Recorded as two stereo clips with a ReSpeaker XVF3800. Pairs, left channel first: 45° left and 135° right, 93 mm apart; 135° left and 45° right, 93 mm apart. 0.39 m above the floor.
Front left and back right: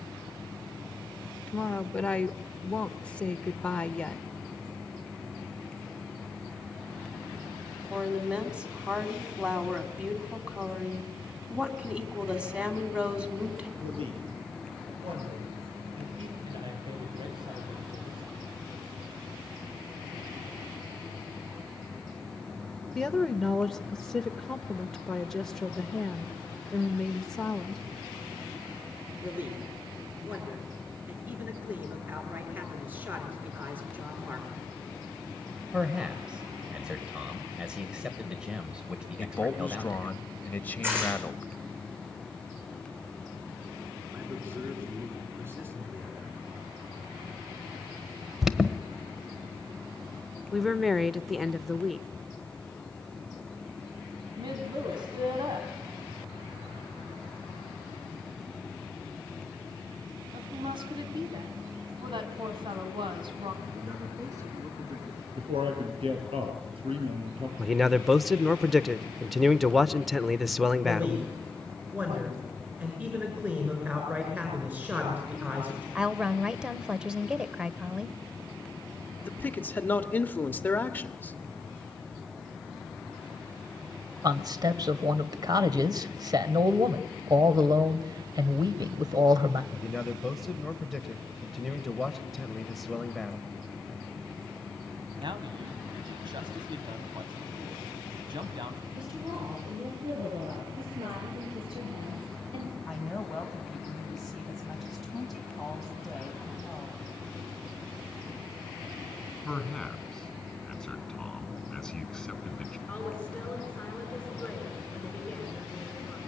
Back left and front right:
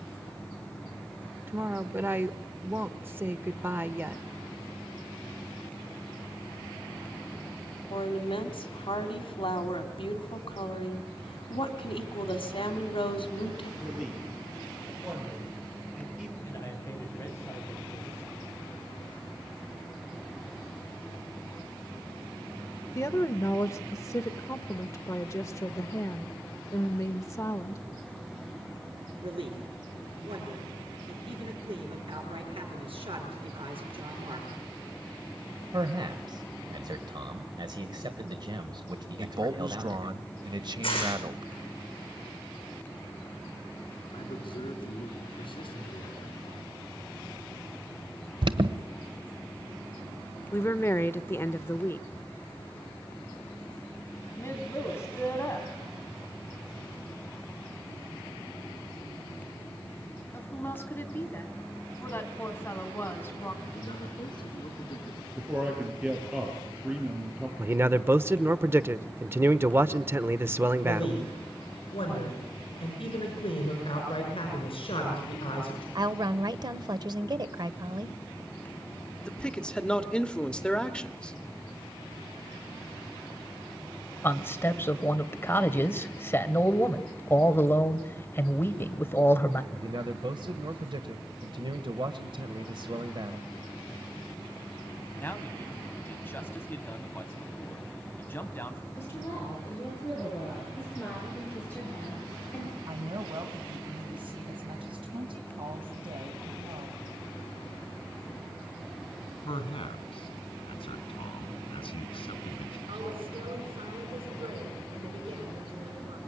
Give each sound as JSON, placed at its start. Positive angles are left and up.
{"t": 1.5, "sound": "a woman speaking", "azimuth_deg": -15, "distance_m": 1.0}
{"t": 7.9, "sound": "a woman speaking", "azimuth_deg": 150, "distance_m": 3.0}
{"t": 13.8, "sound": "a man speaking", "azimuth_deg": -125, "distance_m": 7.5}
{"t": 16.4, "sound": "a man speaking", "azimuth_deg": -160, "distance_m": 7.0}
{"t": 22.9, "sound": "a woman speaking", "azimuth_deg": 125, "distance_m": 1.0}
{"t": 29.2, "sound": "a man speaking", "azimuth_deg": -65, "distance_m": 7.0}
{"t": 35.7, "sound": "a man speaking", "azimuth_deg": -55, "distance_m": 1.8}
{"t": 39.2, "sound": "a man speaking", "azimuth_deg": -20, "distance_m": 1.4}
{"t": 40.8, "sound": "tearing paper", "azimuth_deg": 160, "distance_m": 9.5}
{"t": 44.1, "sound": "a man speaking", "azimuth_deg": 165, "distance_m": 5.5}
{"t": 48.4, "sound": "an alarm", "azimuth_deg": -50, "distance_m": 1.1}
{"t": 50.5, "sound": "a woman speaking", "azimuth_deg": 135, "distance_m": 0.8}
{"t": 54.4, "sound": "a woman speaking", "azimuth_deg": -165, "distance_m": 3.0}
{"t": 60.3, "sound": "a woman speaking", "azimuth_deg": -160, "distance_m": 3.5}
{"t": 63.6, "sound": "a man speaking", "azimuth_deg": 170, "distance_m": 5.0}
{"t": 65.4, "sound": "a man speaking", "azimuth_deg": -120, "distance_m": 7.0}
{"t": 67.6, "sound": "a man speaking", "azimuth_deg": -45, "distance_m": 0.9}
{"t": 70.8, "sound": "a man speaking", "azimuth_deg": 155, "distance_m": 6.0}
{"t": 76.0, "sound": "a woman speaking", "azimuth_deg": -55, "distance_m": 1.2}
{"t": 79.2, "sound": "a man speaking", "azimuth_deg": 75, "distance_m": 1.4}
{"t": 84.2, "sound": "a man speaking", "azimuth_deg": -165, "distance_m": 1.7}
{"t": 89.7, "sound": "a man speaking", "azimuth_deg": -45, "distance_m": 1.4}
{"t": 95.2, "sound": "a man speaking", "azimuth_deg": -160, "distance_m": 3.0}
{"t": 98.9, "sound": "a woman speaking", "azimuth_deg": -160, "distance_m": 9.5}
{"t": 100.8, "sound": "a woman speaking", "azimuth_deg": -150, "distance_m": 8.5}
{"t": 102.9, "sound": "a woman speaking", "azimuth_deg": -45, "distance_m": 2.5}
{"t": 109.5, "sound": "a man speaking", "azimuth_deg": 130, "distance_m": 3.0}
{"t": 112.9, "sound": "a woman speaking", "azimuth_deg": -30, "distance_m": 6.0}